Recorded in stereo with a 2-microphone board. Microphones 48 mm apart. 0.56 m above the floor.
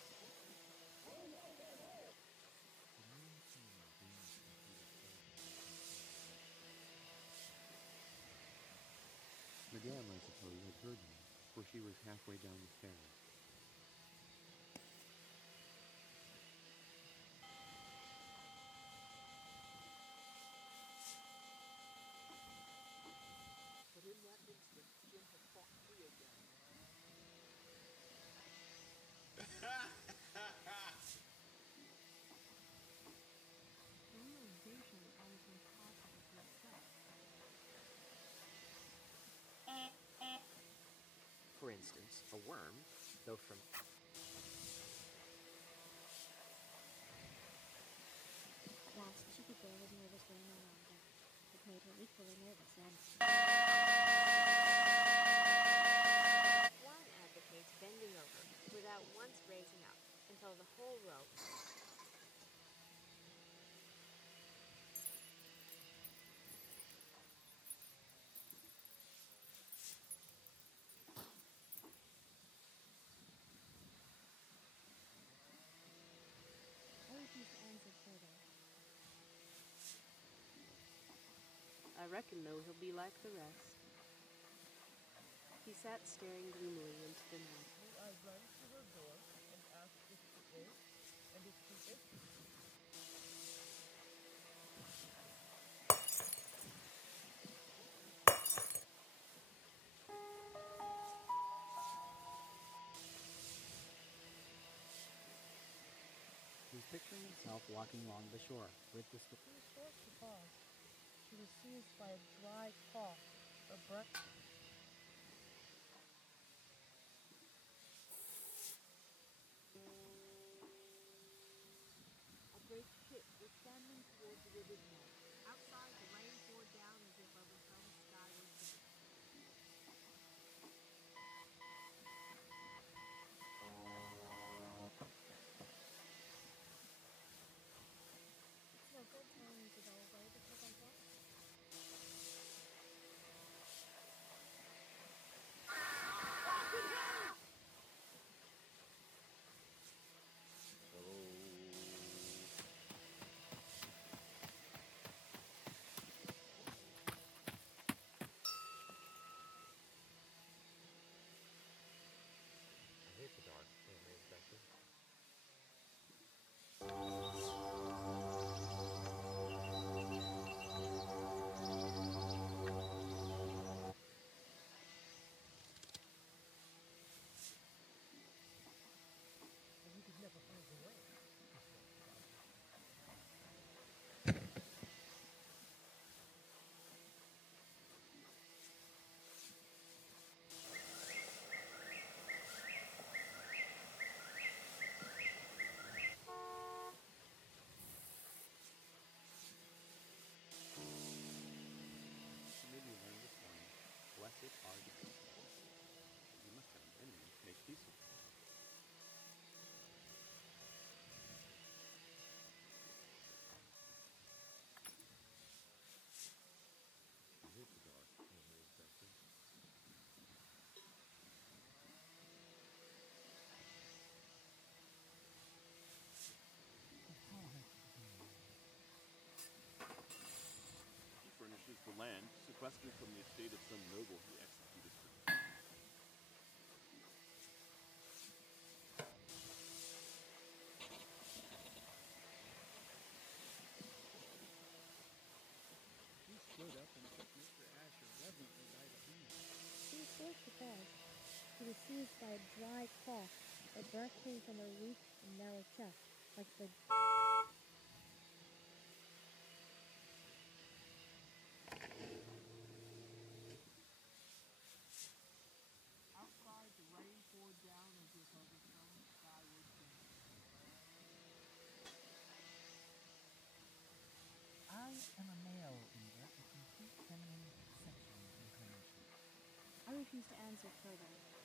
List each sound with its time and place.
1.0 s a shout: 35° right (ahead or behind)
3.0 s a man speaking: 70° right (ahead or behind)
9.7 s a man speaking: 30° right (ahead or behind)
14.8 s writing: 75° left (ahead or behind)
17.4 s an alarm: 5° right (ahead or behind)
23.9 s a woman speaking: 45° right (ahead or behind)
29.4 s laughter: 20° left (ahead or behind)
34.1 s a woman speaking: 20° left (ahead or behind)
39.7 s a car horn: 20° right (ahead or behind)
41.6 s a man speaking: 25° left (ahead or behind)
43.7 s a zipper: 75° right (ahead or behind)
48.9 s a woman speaking: 25° left (ahead or behind)
53.2 s an alarm: 35° right (ahead or behind)
56.8 s a woman speaking: 20° left (ahead or behind)
61.4 s breaking glass: 15° right (ahead or behind)
65.0 s keys jangling: 35° right (ahead or behind)
71.2 s a gunshot: 5° left (ahead or behind)
77.1 s a woman speaking: 40° right (ahead or behind)
82.0 s a woman speaking: 15° right (ahead or behind)
87.8 s a woman speaking: 35° right (ahead or behind)
92.1 s an explosion: 10° right (ahead or behind)
95.9 s breaking glass: 70° left (ahead or behind)
100.1 s a piano: 25° left (ahead or behind)
106.7 s a man speaking: 40° left (ahead or behind)
109.5 s a woman speaking: 20° left (ahead or behind)
114.1 s dishes clattering: 30° right (ahead or behind)
118.1 s a hiss: 60° left (ahead or behind)
119.8 s a guitar: 35° left (ahead or behind)
122.5 s a woman speaking: 45° left (ahead or behind)
125.5 s a woman speaking: 65° right (ahead or behind)
131.2 s an alarm clock: 25° left (ahead or behind)
133.6 s a bird: 15° right (ahead or behind)
135.0 s tapping: 70° right (ahead or behind)
138.7 s a woman speaking: 50° left (ahead or behind)
145.7 s a scream: 35° right (ahead or behind)
150.8 s singing: 75° right (ahead or behind)
152.6 s running footsteps: 35° right (ahead or behind); by 158.3 s 5° left (ahead or behind)
158.4 s a bell: 30° left (ahead or behind)
163.1 s a man speaking: 45° right (ahead or behind)
166.8 s a bird: 10° right (ahead or behind)
175.4 s scissors: 15° right (ahead or behind)
179.8 s a man speaking: 10° right (ahead or behind)
184.2 s a thud: 20° right (ahead or behind)
190.6 s a bird: 60° right (ahead or behind)
196.3 s a car horn: 10° left (ahead or behind)
197.8 s a hiss: 40° right (ahead or behind)
200.8 s a guitar: 55° right (ahead or behind)
202.6 s a man speaking: 30° left (ahead or behind)
208.0 s an alarm clock: 50° right (ahead or behind)
214.8 s crushing: 40° left (ahead or behind)
217.4 s a man speaking: 80° right
220.8 s a cowbell: 45° left (ahead or behind)
227.1 s a man speaking: 55° left (ahead or behind)
229.4 s a clunk: 15° right (ahead or behind)
231.2 s a man speaking: 10° right (ahead or behind)
235.3 s hammering: 35° right (ahead or behind)
239.0 s a snare drum: 40° right (ahead or behind)
240.8 s writing: 10° left (ahead or behind)
246.3 s a man speaking: 15° right (ahead or behind)
249.9 s a woman speaking: 75° left (ahead or behind)
256.9 s a car horn: 70° left (ahead or behind)
261.7 s a drill: 5° left (ahead or behind)
266.1 s a woman speaking: 70° right (ahead or behind)
271.8 s a whoosh: 5° right (ahead or behind)
274.7 s a man speaking: 40° left (ahead or behind)
279.9 s a woman speaking: 25° right (ahead or behind)